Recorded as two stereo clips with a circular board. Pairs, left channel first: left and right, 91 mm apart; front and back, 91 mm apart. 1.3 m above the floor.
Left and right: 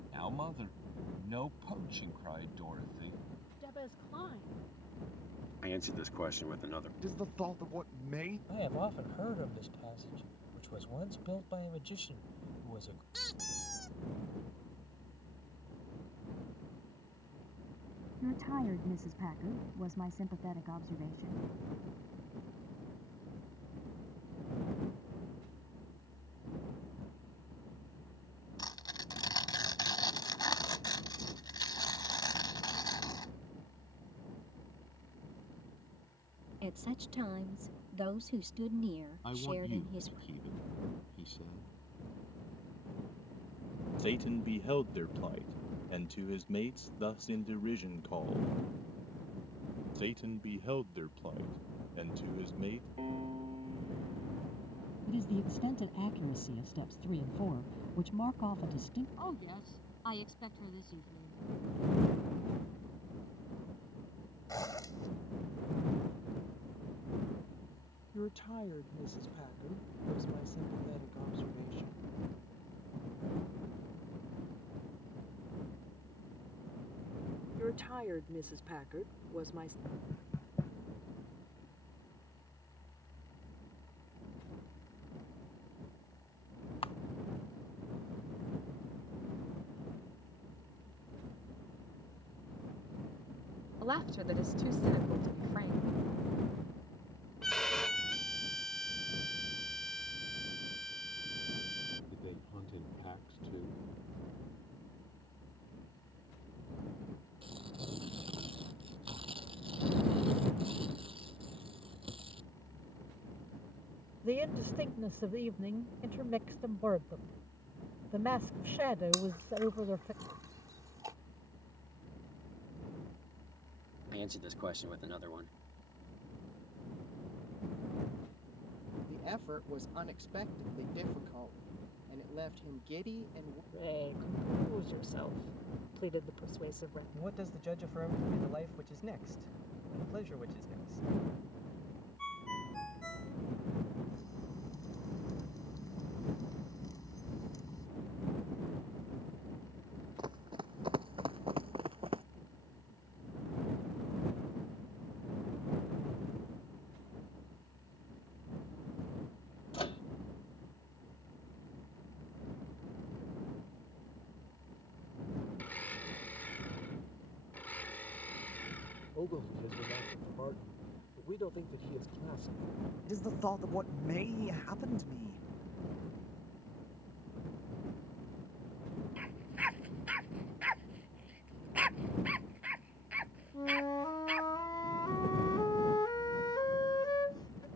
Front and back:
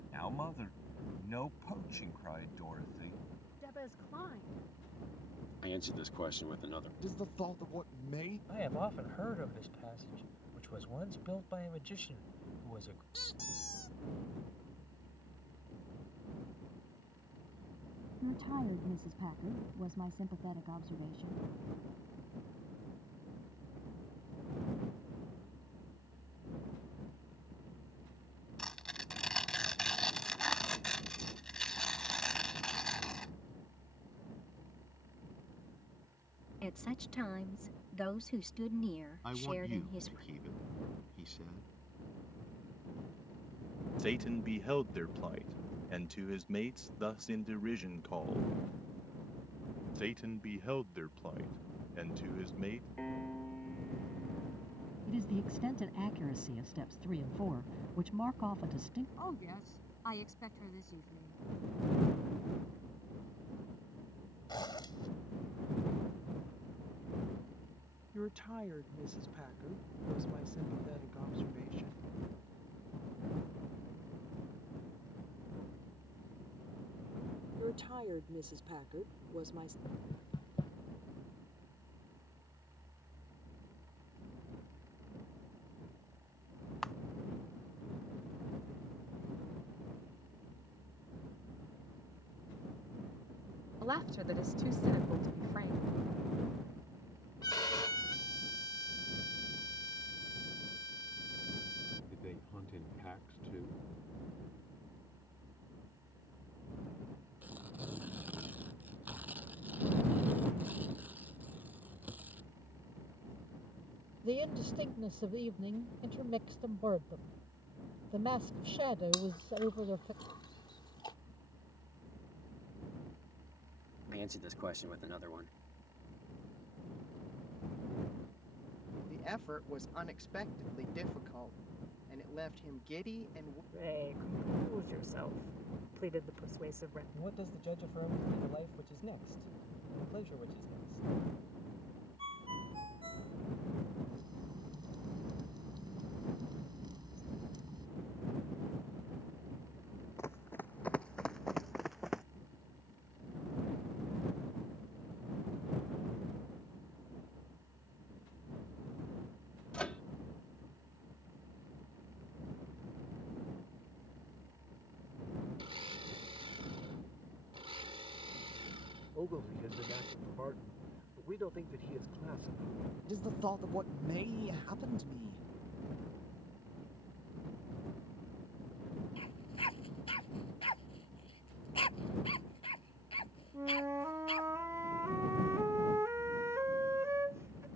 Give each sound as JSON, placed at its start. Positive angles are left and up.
{"t": 0.1, "sound": "a man speaking", "azimuth_deg": -65}
{"t": 3.6, "sound": "a woman speaking", "azimuth_deg": 60}
{"t": 5.6, "sound": "a man speaking", "azimuth_deg": 30}
{"t": 7.0, "sound": "a man speaking", "azimuth_deg": -15}
{"t": 8.5, "sound": "a man speaking", "azimuth_deg": 80}
{"t": 13.1, "sound": "a squeak", "azimuth_deg": 0}
{"t": 18.2, "sound": "a woman speaking", "azimuth_deg": -145}
{"t": 28.6, "sound": "tearing paper", "azimuth_deg": 80}
{"t": 36.6, "sound": "a woman speaking", "azimuth_deg": -80}
{"t": 39.2, "sound": "a man speaking", "azimuth_deg": 95}
{"t": 44.0, "sound": "a man speaking", "azimuth_deg": 100}
{"t": 50.0, "sound": "a man speaking", "azimuth_deg": -100}
{"t": 53.0, "sound": "a piano", "azimuth_deg": -80}
{"t": 55.1, "sound": "a man speaking", "azimuth_deg": 100}
{"t": 59.2, "sound": "a woman speaking", "azimuth_deg": 55}
{"t": 64.5, "sound": "a zipper", "azimuth_deg": 40}
{"t": 68.1, "sound": "a woman speaking", "azimuth_deg": 105}
{"t": 77.6, "sound": "a woman speaking", "azimuth_deg": -160}
{"t": 79.8, "sound": "knocking", "azimuth_deg": 35}
{"t": 86.8, "sound": "a camera shutter", "azimuth_deg": 85}
{"t": 93.8, "sound": "a woman speaking", "azimuth_deg": -130}
{"t": 97.4, "sound": "a violin", "azimuth_deg": 10}
{"t": 102.1, "sound": "a man speaking", "azimuth_deg": 75}
{"t": 107.4, "sound": "tearing paper", "azimuth_deg": -105}
{"t": 114.2, "sound": "a man speaking", "azimuth_deg": -155}
{"t": 119.1, "sound": "chewing", "azimuth_deg": -35}
{"t": 124.1, "sound": "a man speaking", "azimuth_deg": -125}
{"t": 129.1, "sound": "a woman speaking", "azimuth_deg": -85}
{"t": 133.7, "sound": "a woman speaking", "azimuth_deg": 120}
{"t": 137.1, "sound": "a man speaking", "azimuth_deg": 5}
{"t": 142.2, "sound": "a ringtone", "azimuth_deg": 175}
{"t": 144.1, "sound": "a crack", "azimuth_deg": 140}
{"t": 150.2, "sound": "running footsteps", "azimuth_deg": -60}
{"t": 159.7, "sound": "a microwave", "azimuth_deg": 80}
{"t": 165.6, "sound": "a blender", "azimuth_deg": 165}
{"t": 169.2, "sound": "a man speaking", "azimuth_deg": 105}
{"t": 173.1, "sound": "a man speaking", "azimuth_deg": 155}
{"t": 179.2, "sound": "a dog barking", "azimuth_deg": -15}
{"t": 183.5, "sound": "a flute", "azimuth_deg": 125}